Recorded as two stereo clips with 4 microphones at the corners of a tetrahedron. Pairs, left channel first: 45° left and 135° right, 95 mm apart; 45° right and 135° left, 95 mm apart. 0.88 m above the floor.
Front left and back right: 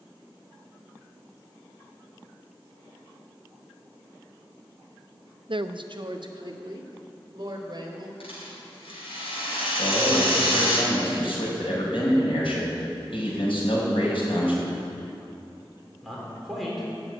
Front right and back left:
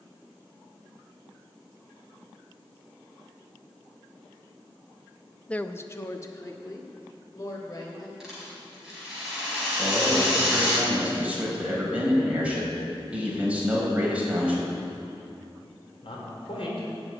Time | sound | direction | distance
5.5 | a woman speaking | 125° right | 0.5 m
8.2 | a rattle | 50° left | 5.5 m
9.8 | a man speaking | 60° left | 5 m
16.0 | a man speaking | 45° right | 3 m